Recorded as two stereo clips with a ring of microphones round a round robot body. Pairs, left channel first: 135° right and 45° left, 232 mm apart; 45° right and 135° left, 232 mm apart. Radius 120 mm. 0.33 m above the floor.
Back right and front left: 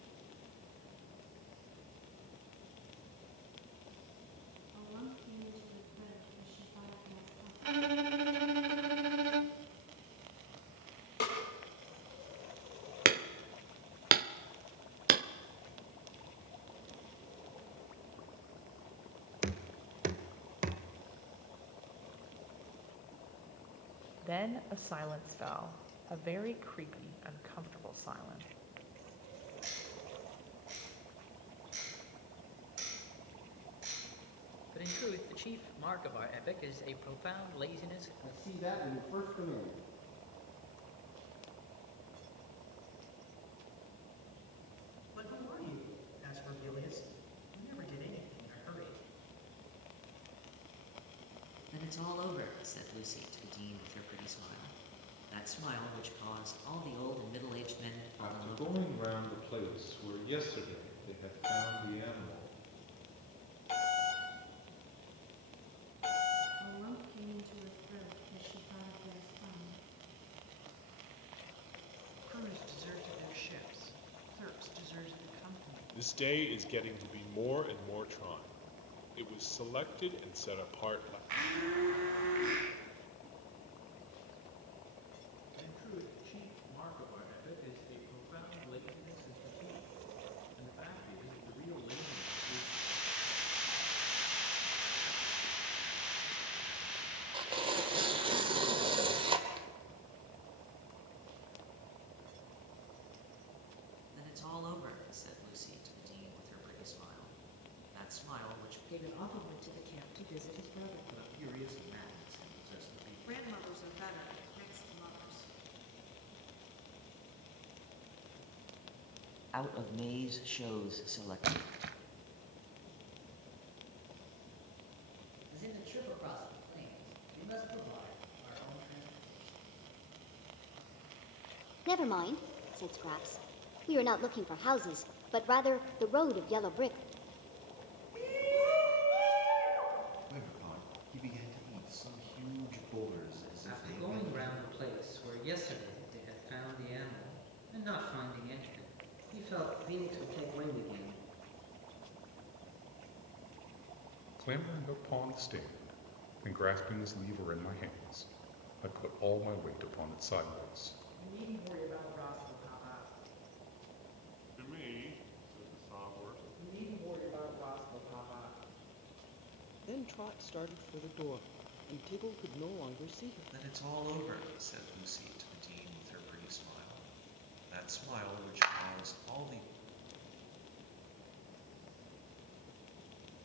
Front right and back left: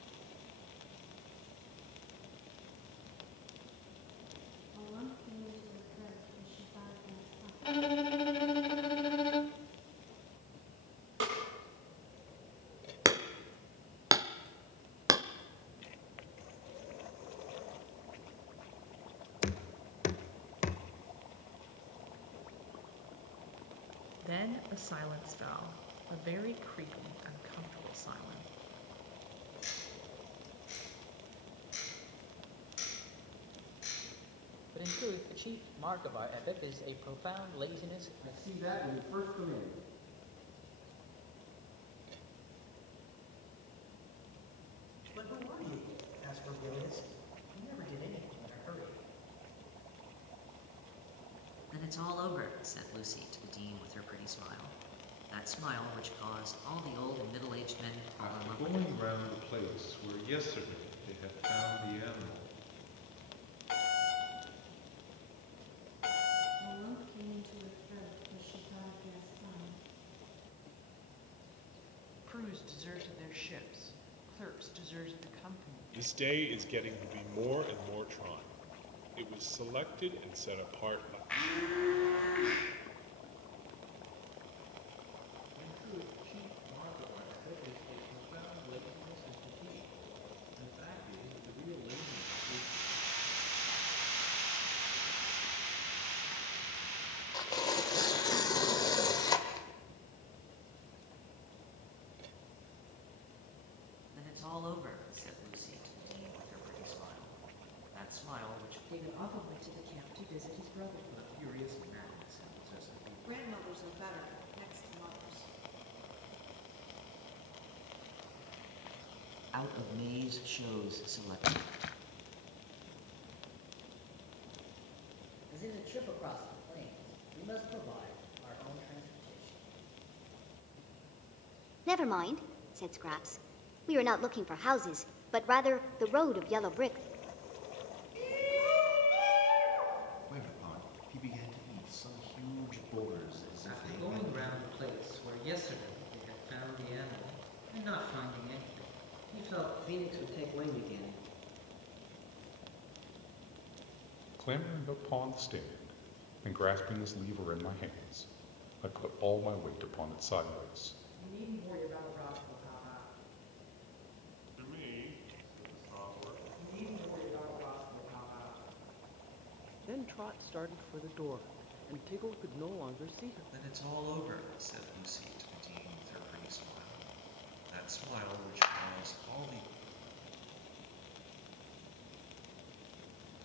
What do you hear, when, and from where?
4.7 s a woman speaking: 55° left, 4 m
7.6 s a violin: 25° left, 0.9 m
11.2 s a snare drum: 175° left, 4.5 m
13.1 s hammering: 65° left, 0.7 m
19.4 s knocking: straight ahead, 0.9 m
24.2 s a woman speaking: 125° left, 1.3 m
29.6 s ticking: straight ahead, 9.5 m
34.8 s a man speaking: 160° right, 1.6 m
38.2 s a man speaking: 165° left, 3 m
45.1 s a man speaking: 115° right, 6 m
51.7 s a man speaking: 75° right, 3.5 m
58.2 s a man speaking: 65° right, 6 m
61.4 s a doorbell: 75° right, 5 m
66.6 s a woman speaking: 85° left, 4 m
72.3 s a woman speaking: 50° left, 2.5 m
76.0 s a man speaking: 175° left, 1.2 m
81.3 s a blender: 40° left, 7 m
85.6 s a man speaking: 175° right, 4.5 m
91.9 s keys jangling: 130° left, 5.5 m
97.3 s tearing paper: 10° left, 1.6 m
104.2 s a man speaking: 50° left, 3.5 m
108.9 s a woman speaking: straight behind, 5 m
111.1 s a man speaking: 95° left, 4.5 m
113.3 s a woman speaking: 155° right, 6.5 m
119.5 s a man speaking: 140° left, 2 m
121.4 s a splash: straight ahead, 0.8 m
125.5 s a man speaking: 35° left, 6 m
131.9 s a woman speaking: 145° right, 0.8 m
138.2 s a shout: 35° right, 4 m
140.3 s a man speaking: 5° right, 4 m
143.7 s a man speaking: 95° left, 6 m
149.8 s a man speaking: 5° left, 5 m
154.4 s a man speaking: 100° right, 2 m
161.2 s a woman speaking: 85° left, 6 m
164.6 s a man speaking: 130° left, 3.5 m
166.6 s a woman speaking: 115° left, 9 m
169.9 s a woman speaking: 150° right, 0.9 m
173.5 s a man speaking: 90° left, 3 m
178.6 s a clap: 15° left, 1.6 m